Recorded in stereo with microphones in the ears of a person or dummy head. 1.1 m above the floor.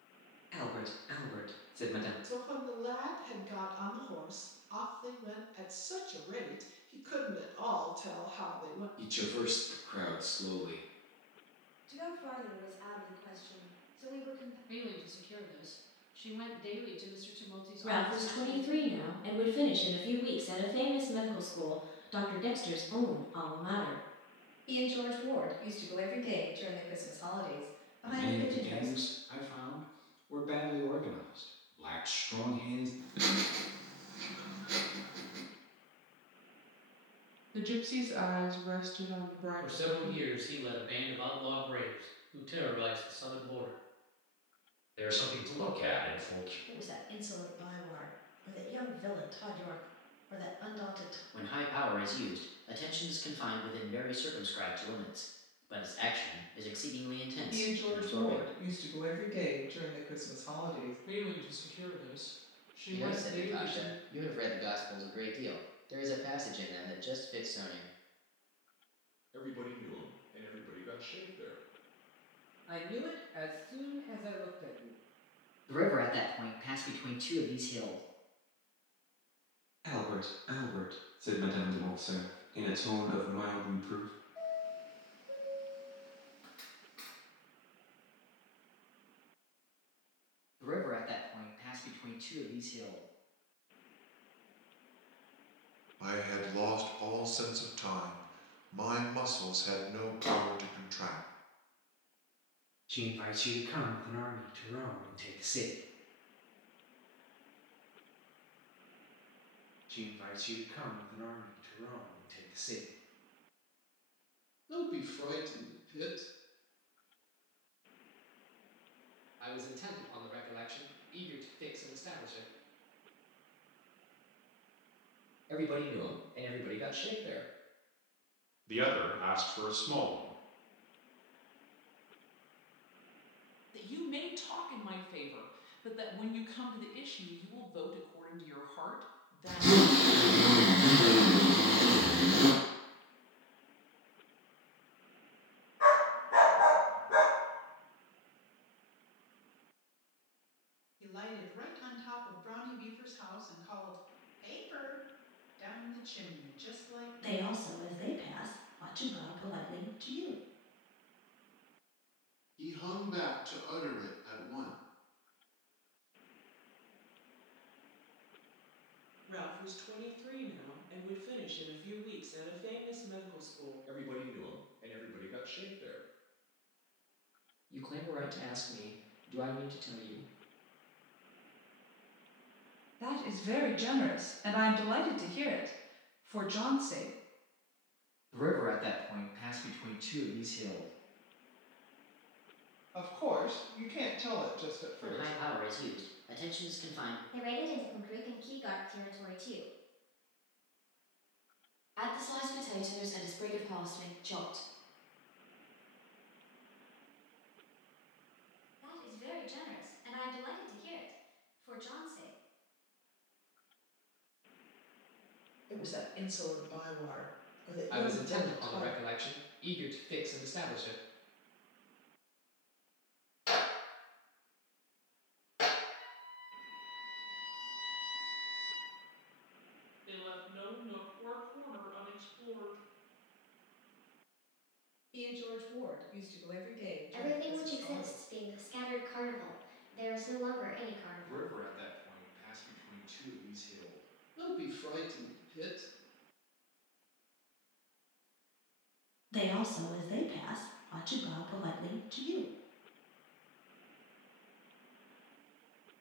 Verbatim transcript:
Albert, Albert, said Madame. So when the lad had got on the horse, off they went at such a rate he couldn't at all tell how they went. He traversed the crowd slowly. To go farther was out of the question, so we were failing to secure this. She went daily to Mister Tumulty's office. Ralph was twenty-three now, and would finish in a few weeks at a famous medical school, Doctor Dexter's own alma mater. He and George Ward used to go every day during the Christmas holidays. But I Many of the gangs I found were badly organized, lacked strong hands. The gypsy's eyes rested on the bride. For several years, he led a band of outlaw braves who terrorized the southern border. There's something to look at in full. It was that insolent Byward, or that young villain Todd York, or that undaunted. When high power is used, attention is confined within very circumscribed limits, but its action is exceedingly intense. He and George Ward used to go every day during the Christmas holidays. Failing to secure this, she you know, said Natasha, you have read the Gospels a great deal. There is a passage in them that just fits Sonia. Everybody knew him, and everybody got shaved there. I knew it as soon as I looked at you. The river at that point passed between two of these hills. Albert, Albert, said Madame de Morcerf, in a tone of mild reproof. The river at that point passed between two of these hills. I had lost all sense of time. My muscles had no power to contract. She invites you to come with an army to Rome and take the city. She invites you to come with an army to Rome and take the city. Don't be frightened, Pitt. I was intent upon the recollection, eager to fix and establish it. Everybody knew him, and everybody got shaved there. The other asked for a small one. That you may talk in my favor, but that when you come to the issue, you will vote according to your heart. That he lighted right on top of Brownie Beaver's house and called, "Paper!" down the chimney, just like... They also, as they pass, watch and bow politely to you. He hung back to utter it at once. Ralph was twenty-three now, and would finish in a few weeks at a famous medical school. Everybody knew him, and everybody got shaved there. You claim a right to ask me. Do I need to tell you? That is very generous, and I am delighted to hear it. For John's sake. The river at that point passed between two of these hills. Of course, you can't tell it just at first. When high power is used, attention is confined. They raided into Umbric and Keegark territory too. Add the sliced potatoes and a sprig of parsley, chopped. That is very generous, and I am delighted to hear it. For John's sake. It was that insolent Byward. I was intent upon the recollection, eager to fix and establish it. They left no nook or corner unexplored. He and George Ward used to go every day. Everything which exists being a scattered carnival, there is no longer any carnival. The river at that point passed between two of these hills. Don't be frightened, Pitt. They also, as they pass, watch and bow politely to you.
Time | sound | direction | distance
0.5 | a man speaking | 55° left (ahead or behind) | 1.2 m
2.2 | a woman speaking | 30° right (ahead or behind) | 0.7 m
9.0 | a man speaking | 15° right (ahead or behind) | 0.7 m
11.9 | a woman speaking | 20° left (ahead or behind) | 1.5 m
14.7 | a woman speaking | 5° left (ahead or behind) | 1.0 m
17.8 | a woman speaking | 15° left (ahead or behind) | 1.5 m
24.7 | a woman speaking | 65° left (ahead or behind) | 1.5 m
28.0 | a man speaking | 35° left (ahead or behind) | 1.4 m
33.0 | laughter | 55° right (ahead or behind) | 0.5 m
37.5 | a woman speaking | 55° right (ahead or behind) | 0.6 m
39.6 | a man speaking | 50° right (ahead or behind) | 0.9 m
45.0 | a man speaking | 55° left (ahead or behind) | 1.6 m
46.7 | a woman speaking | 70° left (ahead or behind) | 1.7 m
51.3 | a man speaking | 60° left (ahead or behind) | 1.1 m
57.5 | a woman speaking | 5° left (ahead or behind) | 0.7 m
61.1 | a woman speaking | 25° left (ahead or behind) | 1.0 m
62.9 | a man speaking | 20° right (ahead or behind) | 0.6 m
69.3 | a man speaking | 5° left (ahead or behind) | 0.9 m
72.7 | a man speaking | 5° right (ahead or behind) | 0.8 m
75.7 | a man speaking | 55° left (ahead or behind) | 1.6 m
79.8 | a man speaking | 25° right (ahead or behind) | 1.0 m
84.3 | a chime | 5° left (ahead or behind) | 1.1 m
90.6 | a man speaking | 50° left (ahead or behind) | 1.4 m
96.0 | a man speaking | 75° right (ahead or behind) | 0.6 m
100.2 | a door slam | centre (ahead or behind) | 1.0 m
102.9 | a man speaking | 25° left (ahead or behind) | 1.6 m
109.9 | a man speaking | 15° left (ahead or behind) | 0.8 m
114.7 | a woman speaking | 25° left (ahead or behind) | 0.6 m
119.4 | a man speaking | 45° right (ahead or behind) | 0.8 m
125.5 | a man speaking | 45° right (ahead or behind) | 0.9 m
128.7 | a man speaking | 35° right (ahead or behind) | 0.5 m
133.7 | a woman speaking | 60° left (ahead or behind) | 0.5 m
139.4 | a zipper | 40° right (ahead or behind) | 0.8 m
145.8 | a dog barking | 60° left (ahead or behind) | 1.1 m
151.0 | a woman speaking | 60° left (ahead or behind) | 1.3 m
157.2 | a woman speaking | 65° left (ahead or behind) | 1.5 m
162.6 | a man speaking | 30° left (ahead or behind) | 1.2 m
169.3 | a woman speaking | 50° right (ahead or behind) | 0.7 m
173.9 | a man speaking | 15° right (ahead or behind) | 0.7 m
177.7 | a man speaking | centre (ahead or behind) | 0.8 m
183.0 | a woman speaking | 10° right (ahead or behind) | 0.7 m
188.3 | a man speaking | centre (ahead or behind) | 1.2 m
192.9 | a woman speaking | 15° right (ahead or behind) | 1.0 m
195.0 | a man speaking | 20° left (ahead or behind) | 0.8 m
197.3 | a woman speaking | 35° left (ahead or behind) | 0.8 m
202.0 | a woman speaking | 55° left (ahead or behind) | 1.5 m
208.8 | a woman speaking | 55° left (ahead or behind) | 1.1 m
215.7 | a woman speaking | 50° left (ahead or behind) | 1.4 m
217.9 | a man speaking | 30° right (ahead or behind) | 0.9 m
223.5 | a clap | 70° left (ahead or behind) | 0.9 m
225.9 | a trumpet | 25° left (ahead or behind) | 1.1 m
230.1 | a woman speaking | 45° right (ahead or behind) | 0.9 m
235.1 | a woman speaking | 55° left (ahead or behind) | 0.9 m
237.1 | a woman speaking | 40° right (ahead or behind) | 1.0 m
241.2 | a man speaking | 5° left (ahead or behind) | 1.0 m
244.4 | a woman speaking | 25° left (ahead or behind) | 0.7 m
249.3 | a woman speaking | 85° left | 1.1 m